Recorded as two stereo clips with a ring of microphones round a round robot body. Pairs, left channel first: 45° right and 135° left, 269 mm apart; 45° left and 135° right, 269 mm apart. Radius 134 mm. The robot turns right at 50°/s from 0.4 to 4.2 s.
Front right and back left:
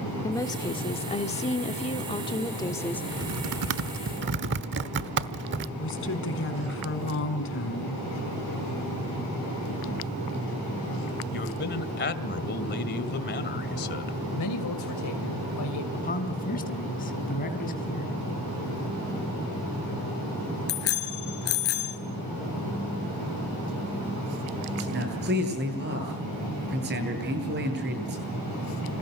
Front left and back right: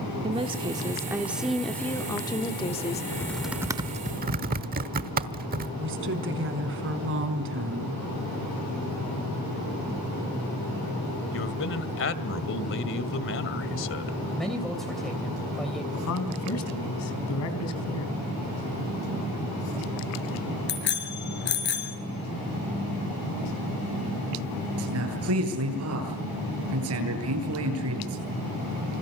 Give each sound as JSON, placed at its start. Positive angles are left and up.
{"t": 0.2, "sound": "a woman speaking", "azimuth_deg": -100, "distance_m": 1.3}
{"t": 3.1, "sound": "typing on a keyboard", "azimuth_deg": 120, "distance_m": 1.1}
{"t": 5.8, "sound": "a woman speaking", "azimuth_deg": -90, "distance_m": 5.0}
{"t": 11.3, "sound": "a man speaking", "azimuth_deg": 5, "distance_m": 2.5}
{"t": 14.3, "sound": "a man speaking", "azimuth_deg": -45, "distance_m": 2.5}
{"t": 15.9, "sound": "a man speaking", "azimuth_deg": 15, "distance_m": 4.0}
{"t": 20.7, "sound": "a bicycle bell", "azimuth_deg": -5, "distance_m": 6.0}
{"t": 24.8, "sound": "a man speaking", "azimuth_deg": -170, "distance_m": 10.0}